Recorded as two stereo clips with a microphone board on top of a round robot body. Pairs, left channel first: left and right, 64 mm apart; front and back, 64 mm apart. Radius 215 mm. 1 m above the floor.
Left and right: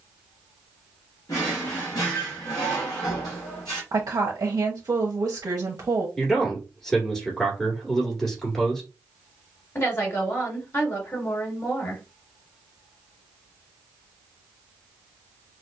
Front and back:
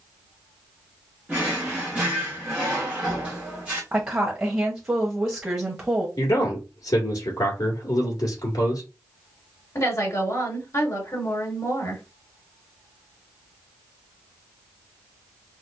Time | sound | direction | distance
1.3 | a drawer | 105° left | 0.6 m
3.9 | a woman speaking | 120° right | 0.9 m
6.2 | a man speaking | 10° left | 2.0 m
9.8 | a woman speaking | 40° left | 2 m